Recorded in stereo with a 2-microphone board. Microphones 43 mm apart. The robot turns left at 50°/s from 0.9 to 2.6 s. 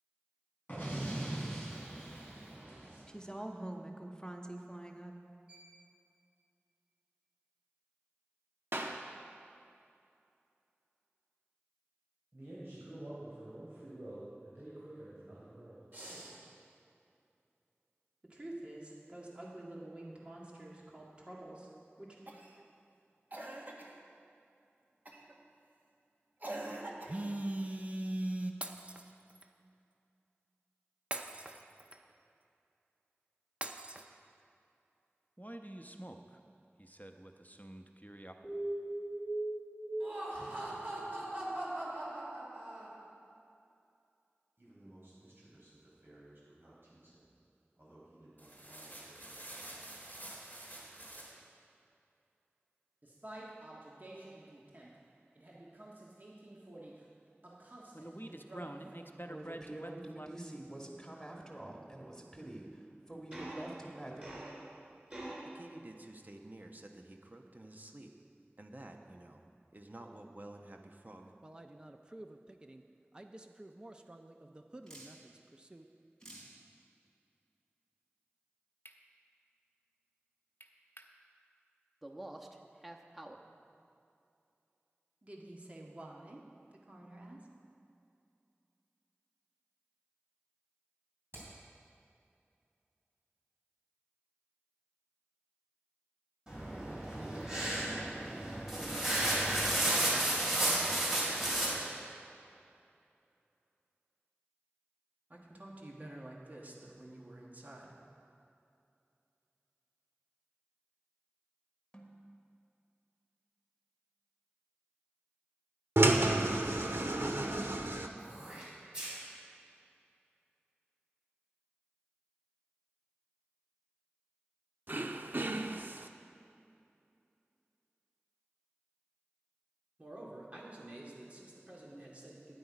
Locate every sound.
0.7 s an explosion: 45° left, 4.5 m; by 3.0 s 40° right, 4.5 m
3.1 s a woman speaking: 15° left (ahead or behind), 0.9 m
5.5 s a violin: 25° right (ahead or behind), 2 m
8.7 s a clap: 55° right (ahead or behind), 0.8 m
12.3 s a man speaking: 60° right (ahead or behind), 3 m
15.9 s breathing: 45° right (ahead or behind), 2.5 m
18.2 s a woman speaking: 25° right (ahead or behind), 2 m
22.3 s a cough: 45° right (ahead or behind), 1.5 m
27.1 s a phone buzzing: 35° right (ahead or behind), 0.6 m
28.6 s breaking glass: 30° right (ahead or behind), 0.6 m
35.4 s a man speaking: 40° left (ahead or behind), 0.6 m
38.4 s an alarm: 45° left (ahead or behind), 3.5 m
40.0 s laughter: 40° right (ahead or behind), 3 m
44.6 s a man speaking: 55° right (ahead or behind), 4.5 m
48.4 s tearing paper: 40° left (ahead or behind), 3.5 m
53.0 s a man speaking: 45° right (ahead or behind), 1.4 m
57.9 s a man speaking: 50° left (ahead or behind), 0.7 m
59.3 s a woman speaking: 5° left (ahead or behind), 1.2 m
63.3 s ticking: 35° right (ahead or behind), 4 m
65.5 s a man speaking: 40° right (ahead or behind), 0.8 m
71.4 s a man speaking: 20° right (ahead or behind), 0.5 m
74.9 s dripping: 15° left (ahead or behind), 3.5 m
78.8 s cutlery clinking: 60° left (ahead or behind), 0.7 m
82.0 s a man speaking: 10° right (ahead or behind), 0.9 m
85.2 s a woman speaking: 30° right (ahead or behind), 1.4 m
91.3 s hammering: 70° right (ahead or behind), 3 m
96.5 s breathing: 15° right (ahead or behind), 4.5 m
98.7 s tearing paper: 5° right (ahead or behind), 3.5 m
105.3 s a man speaking: 40° right (ahead or behind), 1.6 m
111.9 s a snare drum: 20° left (ahead or behind), 1.3 m
116.0 s a drill: 60° right (ahead or behind), 0.8 m
118.2 s throat clearing: 25° right (ahead or behind), 4.5 m
124.9 s throat clearing: 45° right (ahead or behind), 0.5 m
130.0 s a man speaking: 30° right (ahead or behind), 2 m